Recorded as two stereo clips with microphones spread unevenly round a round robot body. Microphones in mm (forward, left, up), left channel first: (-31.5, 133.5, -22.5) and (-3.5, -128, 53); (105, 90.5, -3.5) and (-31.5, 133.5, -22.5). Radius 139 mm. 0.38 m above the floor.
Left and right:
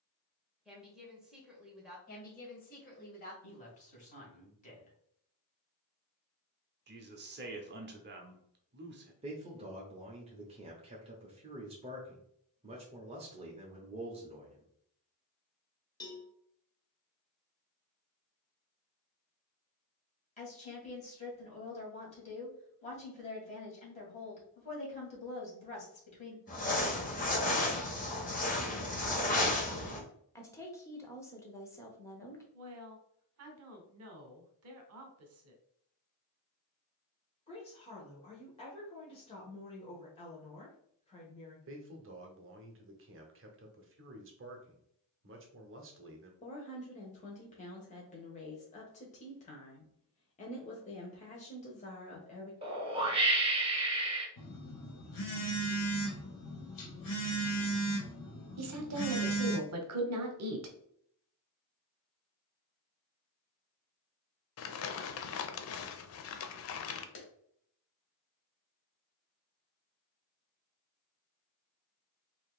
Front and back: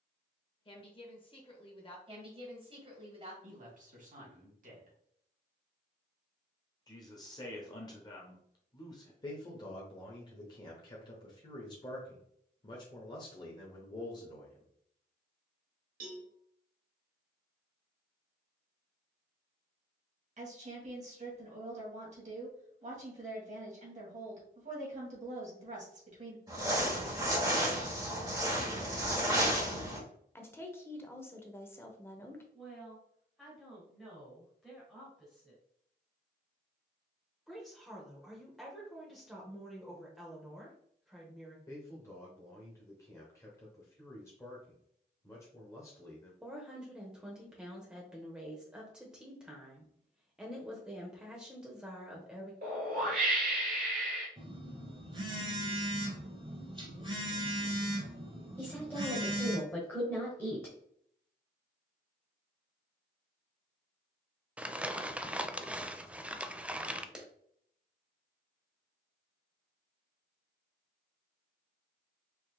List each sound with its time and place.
0.7 s a woman speaking: 25° left, 1.4 m
2.1 s a woman speaking: 130° left, 2 m
3.4 s a man speaking: 150° left, 2 m
6.9 s a man speaking: 60° right, 0.8 m
9.2 s a man speaking: 10° right, 0.9 m
16.0 s a cowbell: 165° left, 1.0 m
20.4 s a woman speaking: 145° left, 2.5 m
26.5 s crumpling: 115° left, 1.7 m
30.4 s a woman speaking: 55° left, 0.9 m
32.5 s a woman speaking: 110° right, 1.0 m
37.5 s a woman speaking: 80° left, 1.1 m
41.7 s a man speaking: 90° right, 0.9 m
46.4 s a woman speaking: 90° left, 0.9 m
52.6 s a whoosh: 150° right, 0.9 m
54.4 s a phone buzzing: 105° left, 1.8 m
58.6 s a woman speaking: 100° right, 1.0 m
64.6 s crumpling: 85° left, 0.5 m
67.2 s a clap: 85° left, 1.3 m